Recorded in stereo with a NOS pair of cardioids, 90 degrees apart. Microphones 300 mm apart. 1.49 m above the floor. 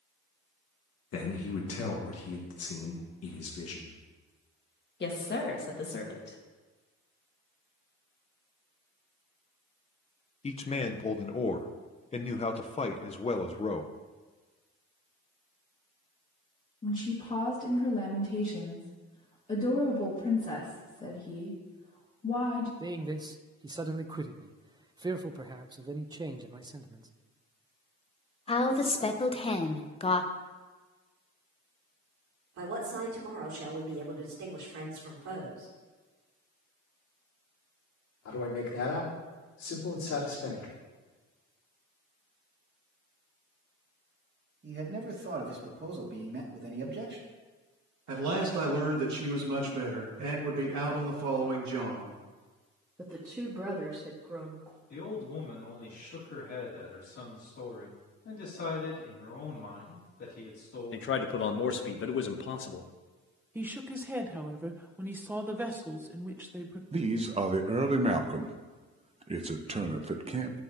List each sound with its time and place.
1.1 s a man speaking: 55° left, 1.5 m
5.0 s a woman speaking: 35° left, 1.8 m
10.4 s a man speaking: 20° left, 0.7 m
16.8 s a woman speaking: 25° left, 1.8 m
22.8 s a man speaking: 15° right, 0.6 m
28.5 s a woman speaking: 20° left, 0.8 m
32.6 s a woman speaking: 65° right, 3.5 m
38.2 s a man speaking: 65° left, 3.5 m
44.6 s a man speaking: 35° right, 2 m
48.1 s a man speaking: 65° right, 1.6 m
53.0 s a woman speaking: 10° right, 1.2 m
54.9 s a man speaking: 55° left, 2.5 m
60.9 s a man speaking: 45° left, 0.8 m
63.5 s a woman speaking: 5° right, 0.8 m
66.9 s a man speaking: 20° right, 0.8 m